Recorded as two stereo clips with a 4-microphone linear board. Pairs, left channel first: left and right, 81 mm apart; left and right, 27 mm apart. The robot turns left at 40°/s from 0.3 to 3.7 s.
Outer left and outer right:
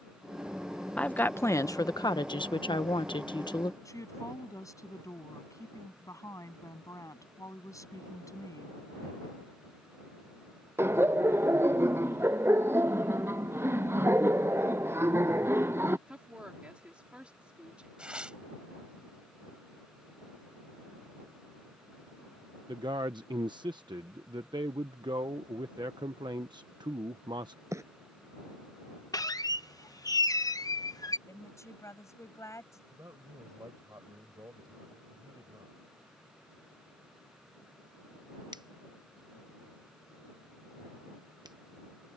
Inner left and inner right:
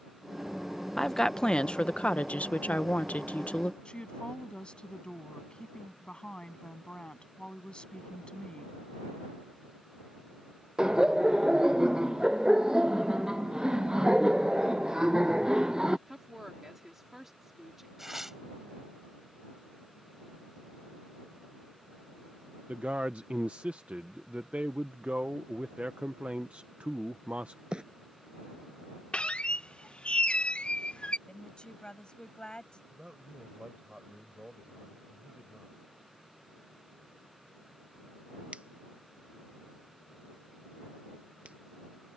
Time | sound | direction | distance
1.0 | a woman speaking | 165° left | ?
3.9 | a woman speaking | 40° left (ahead or behind) | ?
10.8 | laughter | 30° right (ahead or behind) | ?
16.1 | a woman speaking | 15° right (ahead or behind) | ?
18.0 | tearing paper | 10° right (ahead or behind) | ?
22.7 | a man speaking | 65° right (ahead or behind) | ?
27.7 | a bird | 40° right (ahead or behind) | ?
29.1 | a squeak | 45° left (ahead or behind) | ?
31.3 | a woman speaking | 35° left (ahead or behind) | ?
32.9 | a man speaking | 45° right (ahead or behind) | ?
38.5 | a finger snap | 60° right (ahead or behind) | ?